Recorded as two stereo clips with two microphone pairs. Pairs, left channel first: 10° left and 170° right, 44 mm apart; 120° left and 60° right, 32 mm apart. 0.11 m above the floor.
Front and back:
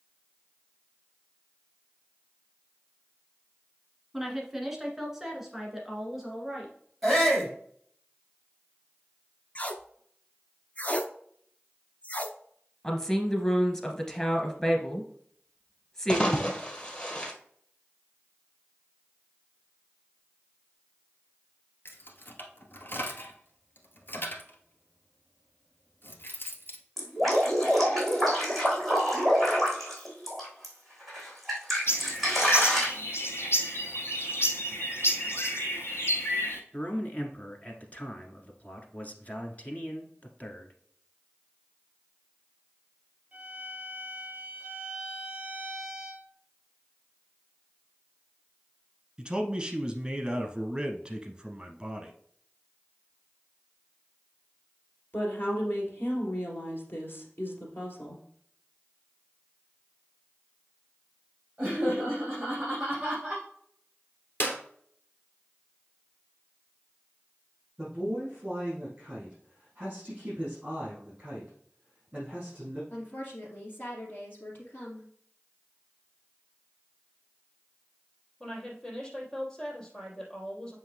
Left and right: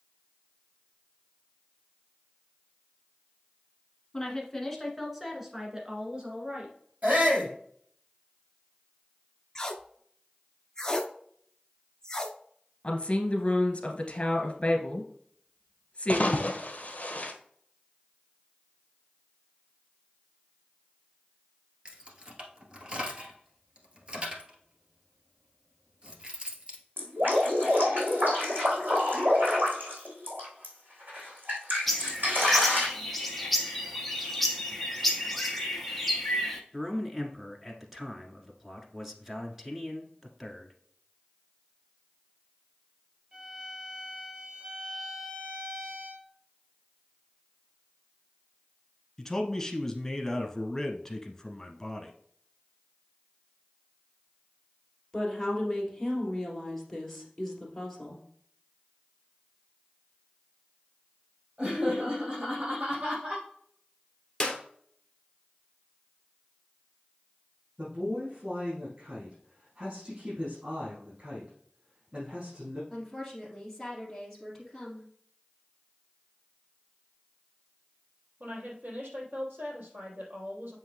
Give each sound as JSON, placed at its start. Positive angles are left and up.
{"t": 4.1, "sound": "a woman speaking", "azimuth_deg": 120, "distance_m": 1.5}
{"t": 7.0, "sound": "a shout", "azimuth_deg": -75, "distance_m": 3.5}
{"t": 9.6, "sound": "tape being pulled", "azimuth_deg": 60, "distance_m": 0.7}
{"t": 12.8, "sound": "a woman speaking", "azimuth_deg": 85, "distance_m": 1.5}
{"t": 16.1, "sound": "a splash", "azimuth_deg": 80, "distance_m": 1.2}
{"t": 21.9, "sound": "keys jangling", "azimuth_deg": -10, "distance_m": 1.5}
{"t": 27.0, "sound": "dripping", "azimuth_deg": -75, "distance_m": 3.5}
{"t": 31.9, "sound": "a bird", "azimuth_deg": 30, "distance_m": 1.3}
{"t": 36.7, "sound": "a man speaking", "azimuth_deg": 20, "distance_m": 1.3}
{"t": 43.3, "sound": "a violin", "azimuth_deg": -110, "distance_m": 1.7}
{"t": 49.2, "sound": "a man speaking", "azimuth_deg": 165, "distance_m": 1.1}
{"t": 55.1, "sound": "a woman speaking", "azimuth_deg": 35, "distance_m": 2.5}
{"t": 61.6, "sound": "laughter", "azimuth_deg": -100, "distance_m": 4.5}
{"t": 64.4, "sound": "a clap", "azimuth_deg": 50, "distance_m": 2.0}
{"t": 67.8, "sound": "a man speaking", "azimuth_deg": -110, "distance_m": 4.5}
{"t": 72.9, "sound": "a woman speaking", "azimuth_deg": 30, "distance_m": 1.9}
{"t": 78.4, "sound": "a woman speaking", "azimuth_deg": -65, "distance_m": 3.0}